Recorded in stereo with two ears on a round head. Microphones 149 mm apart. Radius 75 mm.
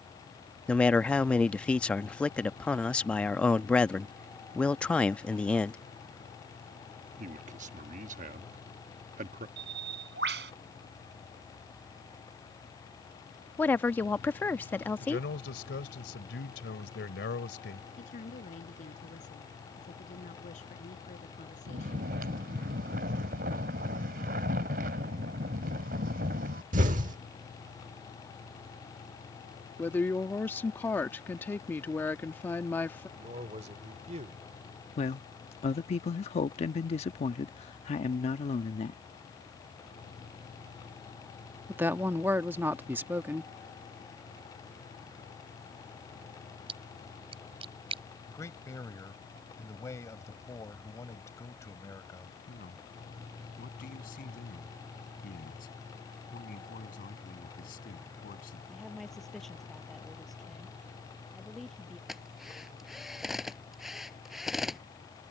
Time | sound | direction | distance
0.7 | a man speaking | 5° left (ahead or behind) | ?
7.2 | a man speaking | 45° right (ahead or behind) | ?
9.6 | a bird | 70° right (ahead or behind) | ?
13.6 | a woman speaking | 10° left (ahead or behind) | ?
15.0 | a man speaking | 75° left (ahead or behind) | ?
18.0 | a woman speaking | 45° left (ahead or behind) | ?
21.7 | snoring | 55° right (ahead or behind) | ?
26.7 | an explosion | 50° right (ahead or behind) | ?
29.8 | a woman speaking | 10° left (ahead or behind) | ?
33.2 | a man speaking | 45° right (ahead or behind) | ?
35.0 | a man speaking | 40° left (ahead or behind) | ?
41.7 | a woman speaking | 10° right (ahead or behind) | ?
46.7 | a splash | 35° right (ahead or behind) | ?
48.3 | a man speaking | 20° left (ahead or behind) | ?
52.5 | a man speaking | 55° left (ahead or behind) | ?
58.7 | a woman speaking | centre (ahead or behind) | ?
62.1 | a drill | 5° right (ahead or behind) | ?